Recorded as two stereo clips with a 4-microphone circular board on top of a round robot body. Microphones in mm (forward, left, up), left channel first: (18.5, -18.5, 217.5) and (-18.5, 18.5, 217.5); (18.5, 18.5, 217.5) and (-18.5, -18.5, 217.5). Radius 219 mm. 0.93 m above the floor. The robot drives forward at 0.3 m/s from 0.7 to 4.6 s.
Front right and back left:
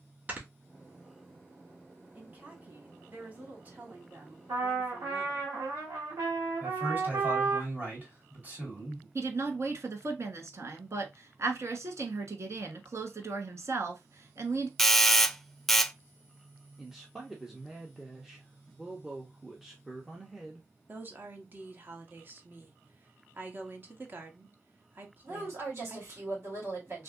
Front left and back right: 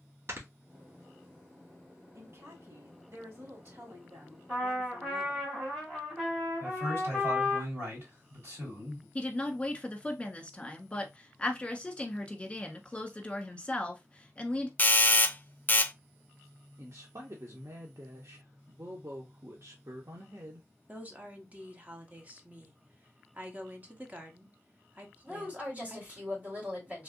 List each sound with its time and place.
0.3 s snoring: 165° right, 1.5 m
2.1 s a woman speaking: 165° right, 1.9 m; by 5.5 s 170° right, 2.5 m
4.5 s a trumpet: 150° left, 0.6 m
6.6 s a man speaking: 165° right, 3 m
9.2 s a woman speaking: 115° left, 1.3 m
14.8 s a doorbell: 35° left, 0.6 m
16.8 s a man speaking: 140° right, 0.9 m
20.9 s a woman speaking: 175° left, 1.1 m
25.2 s a woman speaking: 170° left, 2 m